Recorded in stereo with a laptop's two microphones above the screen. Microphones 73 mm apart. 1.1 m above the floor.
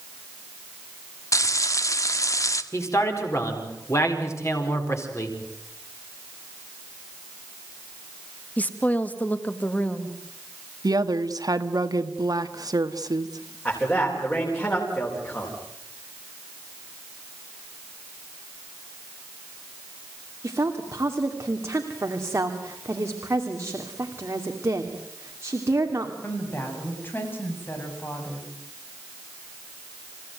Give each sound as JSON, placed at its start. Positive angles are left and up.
{"t": 1.3, "sound": "frying", "side_deg": 45, "distance_m": 1.3}
{"t": 2.7, "sound": "a man speaking", "side_deg": 40, "distance_m": 4.5}
{"t": 8.6, "sound": "a woman speaking", "side_deg": 20, "distance_m": 1.7}
{"t": 10.8, "sound": "a woman speaking", "side_deg": -55, "distance_m": 1.8}
{"t": 13.7, "sound": "a man speaking", "side_deg": 30, "distance_m": 4.5}
{"t": 20.4, "sound": "a woman speaking", "side_deg": -40, "distance_m": 2.5}
{"t": 26.2, "sound": "a woman speaking", "side_deg": 30, "distance_m": 8.5}